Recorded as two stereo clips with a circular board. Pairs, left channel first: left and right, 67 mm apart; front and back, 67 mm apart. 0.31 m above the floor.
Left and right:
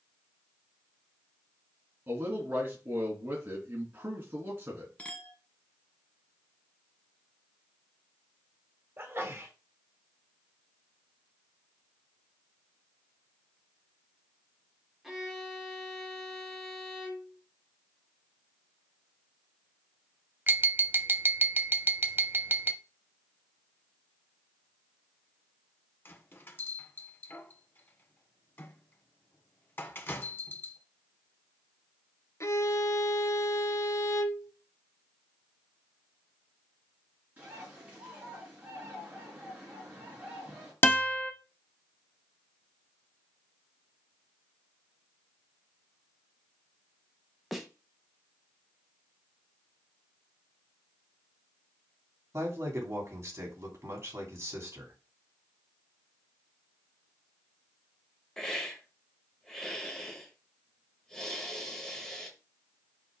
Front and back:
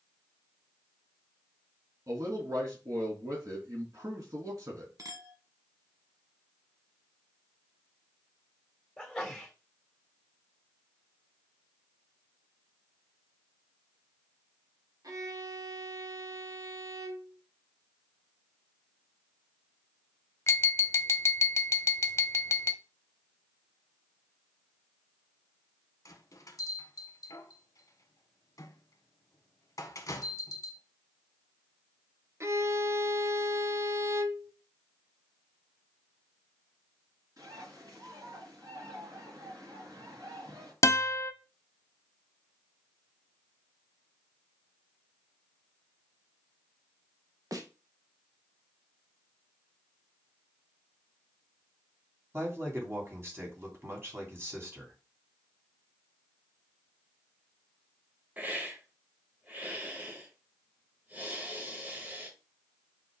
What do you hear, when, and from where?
2.1 s a man speaking: 150° right, 2.5 m
5.0 s a clink: 160° left, 1.2 m
9.0 s a sneeze: 90° right, 1.3 m
15.0 s a violin: 175° right, 1.8 m
20.5 s tapping: 40° right, 0.8 m
26.1 s a bell: 30° left, 1.1 m
32.4 s a violin: 135° left, 0.7 m
37.4 s a bird: 155° right, 4.5 m
40.8 s a guitar: 35° left, 0.9 m
47.5 s a snare drum: straight behind, 1.2 m
52.3 s a man speaking: 135° right, 2.5 m
58.4 s a hiss: 160° left, 1.5 m